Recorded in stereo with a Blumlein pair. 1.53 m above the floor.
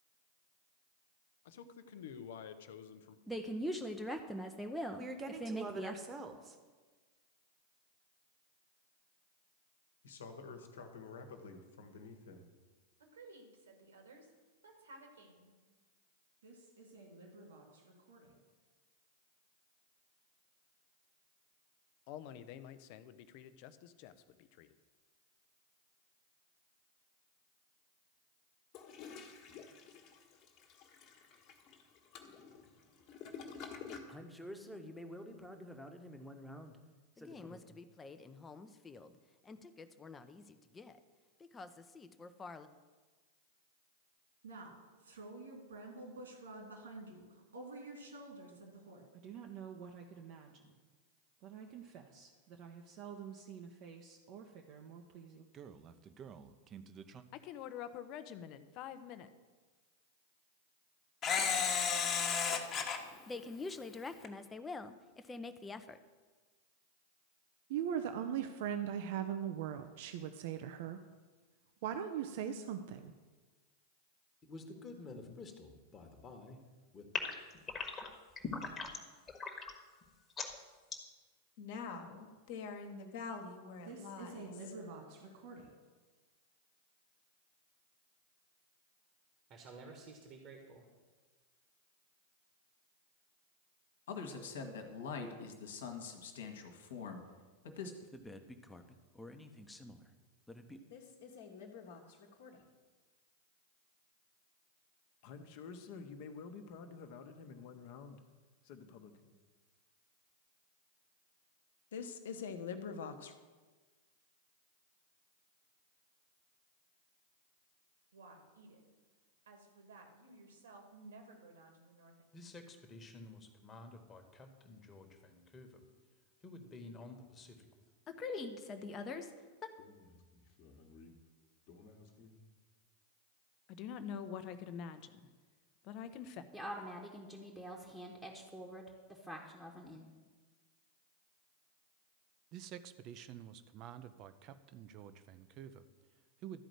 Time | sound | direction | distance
1.4 | a man speaking | 60° left | 0.7 m
3.3 | a woman speaking | straight ahead | 0.6 m
5.0 | a woman speaking | 25° right | 1.3 m
10.0 | a man speaking | 60° left | 1.3 m
13.0 | a woman speaking | 70° right | 2 m
16.4 | a woman speaking | 65° right | 2.5 m
22.1 | a man speaking | 45° left | 0.6 m
28.7 | a toilet flushing | 40° left | 1.5 m
34.1 | a man speaking | straight ahead | 1.2 m
37.2 | a woman speaking | 15° left | 0.7 m
44.4 | a woman speaking | 70° right | 3 m
49.1 | a woman speaking | 40° right | 0.8 m
55.5 | a man speaking | 30° right | 0.8 m
57.3 | a woman speaking | 40° left | 0.7 m
61.2 | a camera shutter | 25° left | 1.3 m
63.3 | a woman speaking | 15° left | 0.7 m
67.7 | a woman speaking | 50° right | 0.6 m
74.4 | a man speaking | 25° left | 1.4 m
77.2 | a gasp | 20° left | 1.5 m
81.6 | a woman speaking | 50° left | 1.5 m
83.8 | a woman speaking | 50° right | 1.9 m
89.5 | a man speaking | 40° right | 1.4 m
94.1 | a man speaking | 60° left | 1.5 m
98.0 | a man speaking | 5° left | 0.9 m
100.9 | a woman speaking | 50° left | 1.3 m
105.2 | a man speaking | 45° left | 1.1 m
111.9 | a woman speaking | 60° left | 1.0 m
118.1 | a woman speaking | 65° right | 2 m
122.3 | a man speaking | 20° left | 1.4 m
128.1 | a woman speaking | 25° left | 0.9 m
129.8 | a man speaking | 40° left | 1.4 m
133.7 | a woman speaking | 40° left | 0.8 m
136.5 | a woman speaking | straight ahead | 1.2 m
142.5 | a man speaking | 40° right | 0.6 m